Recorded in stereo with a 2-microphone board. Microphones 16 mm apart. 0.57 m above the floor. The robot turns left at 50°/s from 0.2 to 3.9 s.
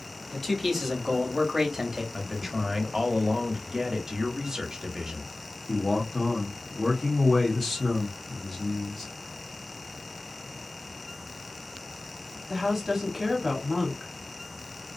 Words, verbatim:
The two pieces of gold were great temptation. I've been trying all along to get it to your research division. He walked on, working away the snow with his knees. The house doesn't care about Monk.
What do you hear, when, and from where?
0.3 s a man speaking: 5° left, 0.8 m; by 2.0 s 85° right, 0.8 m
2.1 s a man speaking: straight ahead, 0.8 m; by 5.3 s 85° right, 0.8 m
5.7 s a man speaking: 10° left (ahead or behind), 1.3 m
12.5 s a woman speaking: 25° right (ahead or behind), 1.4 m